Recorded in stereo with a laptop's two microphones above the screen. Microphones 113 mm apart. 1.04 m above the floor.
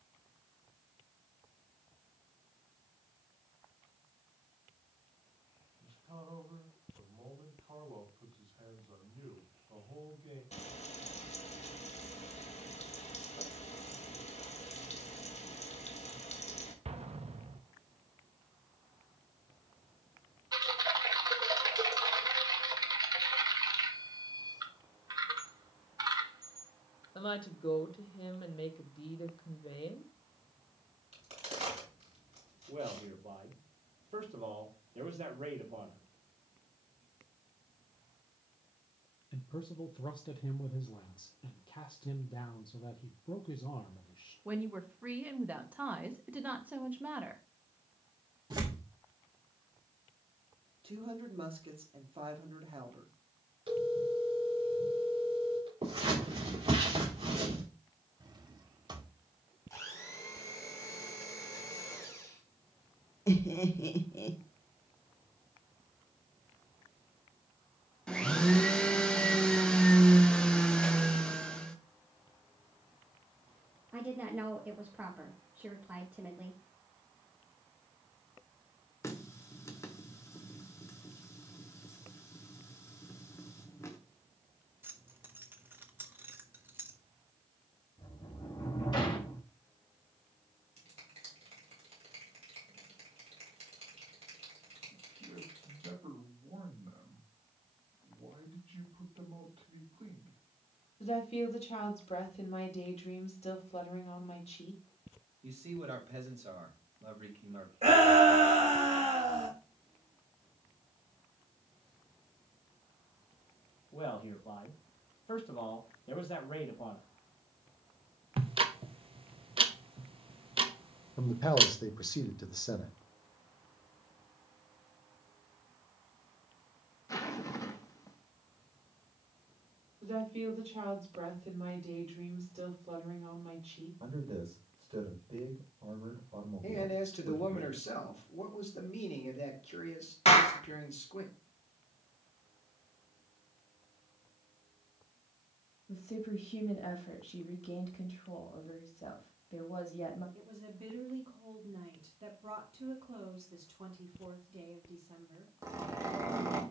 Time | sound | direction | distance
5.8 | a man speaking | 60° right (ahead or behind) | 4 m
10.5 | frying | 75° left (ahead or behind) | 0.9 m
16.9 | an explosion | 65° right (ahead or behind) | 0.7 m
20.5 | typing on a keyboard | 35° right (ahead or behind) | 0.6 m
27.1 | a woman speaking | 45° left (ahead or behind) | 1.1 m
31.1 | a crack | 80° right | 5 m
32.7 | a man speaking | 85° right | 1.8 m
39.3 | a man speaking | 45° left (ahead or behind) | 0.5 m
44.5 | a woman speaking | 15° right (ahead or behind) | 1.2 m
48.5 | tearing paper | 40° right (ahead or behind) | 1.9 m
50.8 | a woman speaking | 55° right (ahead or behind) | 1.7 m
53.7 | a phone ringing | 60° right (ahead or behind) | 4.5 m
55.8 | scissors | 65° right (ahead or behind) | 3 m
58.2 | a drawer | 40° right (ahead or behind) | 0.8 m
59.7 | a blender | 25° left (ahead or behind) | 2.0 m
63.3 | laughter | 25° left (ahead or behind) | 1.0 m
68.1 | a blender | 5° left (ahead or behind) | 0.6 m
73.9 | a woman speaking | 15° right (ahead or behind) | 1.6 m
79.0 | a running tap | 25° left (ahead or behind) | 1.3 m
84.8 | keys jangling | 20° right (ahead or behind) | 0.6 m
88.0 | a sliding door | 40° left (ahead or behind) | 2.5 m
90.8 | a finger snap | 75° right (ahead or behind) | 3.5 m
94.9 | a man speaking | 85° right | 4 m
101.0 | a woman speaking | 70° left (ahead or behind) | 1.9 m
105.4 | a man speaking | 75° right (ahead or behind) | 1.9 m
107.8 | a shout | 85° right | 5 m
113.9 | a man speaking | 50° left (ahead or behind) | 1.4 m
118.4 | ticking | 55° right (ahead or behind) | 0.5 m
121.2 | a man speaking | 35° left (ahead or behind) | 0.9 m
127.1 | a zipper | 30° left (ahead or behind) | 0.5 m
130.0 | a woman speaking | 75° right (ahead or behind) | 4 m
134.0 | a man speaking | 70° right (ahead or behind) | 4.5 m
136.6 | a man speaking | 80° left | 1.6 m
140.2 | a clap | 65° left (ahead or behind) | 1.2 m
145.9 | a woman speaking | 75° left (ahead or behind) | 1.9 m
150.3 | a woman speaking | 60° right (ahead or behind) | 1.7 m
155.6 | a zipper | 30° right (ahead or behind) | 2 m